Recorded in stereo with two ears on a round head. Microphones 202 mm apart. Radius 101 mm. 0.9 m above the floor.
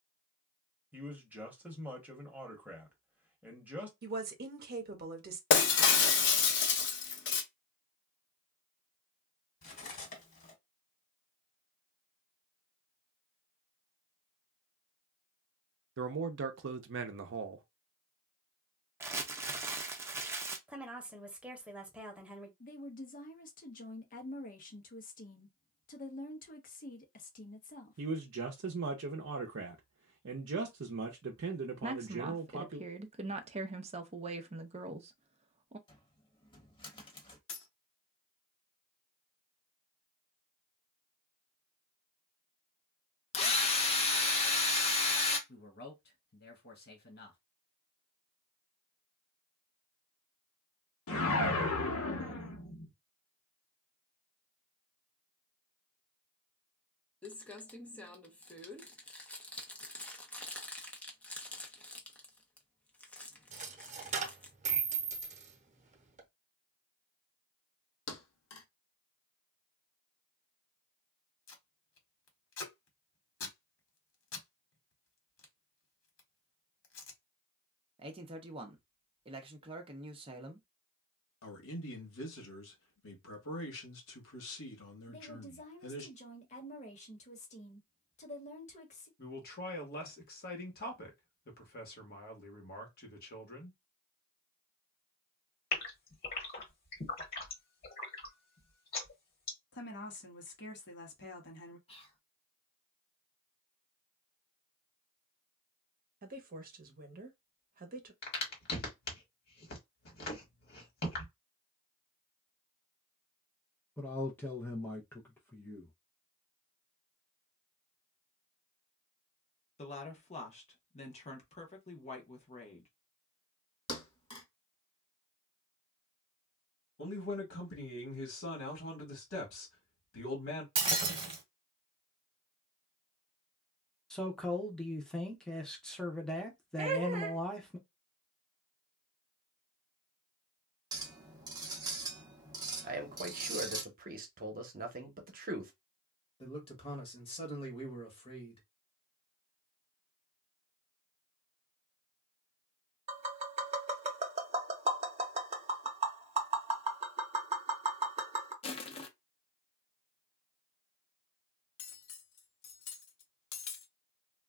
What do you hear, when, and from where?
0.9 s a man speaking: 10° right (ahead or behind), 1.0 m
4.0 s a woman speaking: 45° right (ahead or behind), 0.8 m
5.5 s breaking glass: 55° left (ahead or behind), 0.7 m
9.6 s cutlery clinking: 40° left (ahead or behind), 1.5 m
16.0 s a man speaking: 55° right (ahead or behind), 0.5 m
19.0 s crumpling: 10° right (ahead or behind), 0.5 m
20.7 s a woman speaking: 5° right (ahead or behind), 0.8 m
22.6 s a woman speaking: 35° left (ahead or behind), 0.8 m
28.0 s a man speaking: 55° right (ahead or behind), 0.6 m
31.8 s a woman speaking: 30° right (ahead or behind), 0.5 m
35.9 s a cupboard door: 20° left (ahead or behind), 1.1 m
37.5 s a dropped coin: 60° left (ahead or behind), 0.9 m
43.3 s a drill: 25° left (ahead or behind), 0.7 m
45.5 s a man speaking: 45° left (ahead or behind), 1.6 m
51.1 s a whoosh: 70° left (ahead or behind), 0.9 m
57.2 s crumpling: 5° left (ahead or behind), 0.6 m
63.5 s a dropped coin: 30° right (ahead or behind), 0.8 m
68.1 s a thud: 60° left (ahead or behind), 0.8 m
71.5 s tape being pulled: 60° left (ahead or behind), 1.1 m
78.0 s a man speaking: 25° right (ahead or behind), 0.6 m
81.4 s a man speaking: 65° left (ahead or behind), 1.2 m
85.1 s a woman speaking: 30° left (ahead or behind), 1.1 m
89.2 s a man speaking: 45° left (ahead or behind), 1.2 m
95.7 s a gasp: 45° left (ahead or behind), 1.4 m
99.7 s a woman speaking: 50° left (ahead or behind), 1.1 m
101.9 s whispering: 25° left (ahead or behind), 1.0 m
106.2 s a woman speaking: 40° right (ahead or behind), 0.9 m
108.2 s a crack: 45° left (ahead or behind), 1.4 m
114.0 s a man speaking: 10° left (ahead or behind), 0.5 m
119.8 s a woman speaking: 30° left (ahead or behind), 0.8 m
123.9 s a thud: 25° left (ahead or behind), 1.2 m
127.0 s a man speaking: 55° left (ahead or behind), 1.4 m
130.8 s breaking glass: 25° right (ahead or behind), 1.0 m
134.1 s a man speaking: 5° left (ahead or behind), 0.7 m
136.8 s laughter: 30° right (ahead or behind), 0.6 m
140.9 s a clink: 20° right (ahead or behind), 0.8 m
142.8 s a man speaking: 40° right (ahead or behind), 0.9 m
146.4 s a man speaking: 25° left (ahead or behind), 1.4 m
153.1 s tapping: 30° right (ahead or behind), 0.7 m
158.6 s crushing: 25° left (ahead or behind), 0.5 m
161.8 s cutlery clinking: 65° left (ahead or behind), 0.8 m